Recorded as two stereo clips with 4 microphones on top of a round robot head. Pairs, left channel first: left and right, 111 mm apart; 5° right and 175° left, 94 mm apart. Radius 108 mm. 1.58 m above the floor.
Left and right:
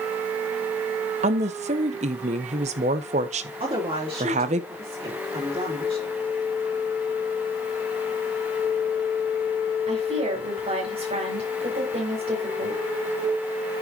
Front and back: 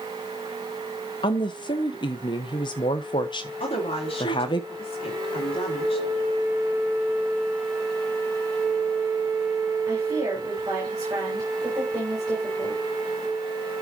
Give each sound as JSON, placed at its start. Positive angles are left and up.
{"t": 1.2, "sound": "a woman speaking", "azimuth_deg": -55, "distance_m": 0.8}
{"t": 3.6, "sound": "a woman speaking", "azimuth_deg": -45, "distance_m": 3.0}
{"t": 9.9, "sound": "a woman speaking", "azimuth_deg": -120, "distance_m": 5.0}